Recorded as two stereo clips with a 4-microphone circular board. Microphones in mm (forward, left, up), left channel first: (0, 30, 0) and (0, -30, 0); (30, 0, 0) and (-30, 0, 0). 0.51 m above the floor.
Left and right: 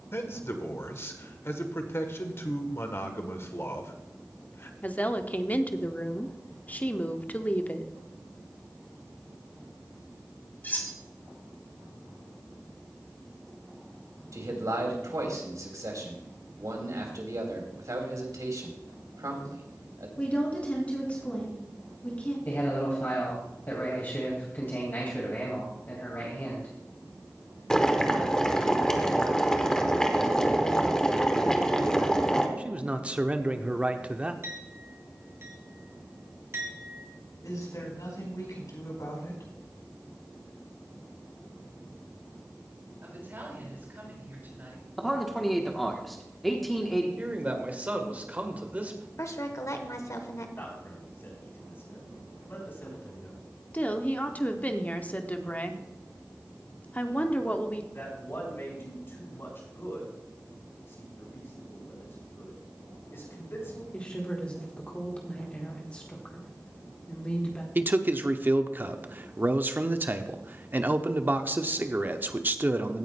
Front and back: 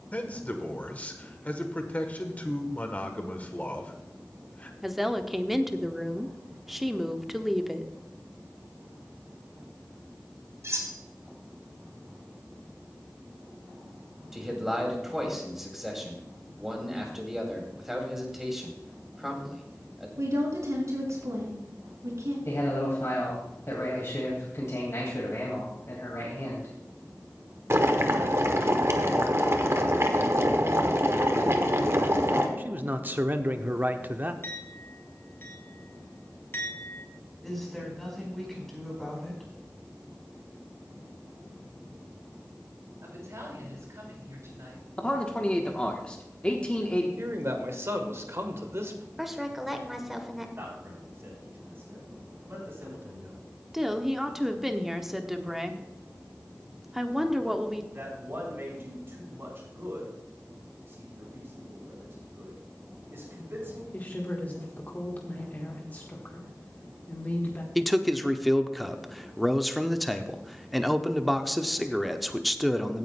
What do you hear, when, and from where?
0.1 s a man speaking: 60° left, 1.4 m
4.8 s a woman speaking: 95° left, 0.7 m
10.6 s cutlery clinking: 150° left, 1.6 m
14.3 s a man speaking: 95° right, 3 m
20.2 s a woman speaking: 160° left, 5 m
22.4 s a man speaking: 40° left, 2.5 m
27.7 s boiling: 165° left, 1.1 m
32.6 s a man speaking: 150° right, 0.8 m
34.4 s a clink: 45° right, 2.5 m
37.4 s a woman speaking: 90° left, 4.5 m
43.0 s a woman speaking: 140° right, 6.5 m
45.0 s a man speaking: 10° left, 1.1 m
47.2 s a man speaking: 150° right, 1.6 m
49.2 s a woman speaking: 95° left, 1.4 m
50.6 s a man speaking: 140° left, 4 m
53.7 s a woman speaking: 100° left, 0.8 m
57.9 s a man speaking: 135° left, 4.5 m
63.9 s a woman speaking: 35° left, 1.4 m
67.8 s a man speaking: 90° right, 0.7 m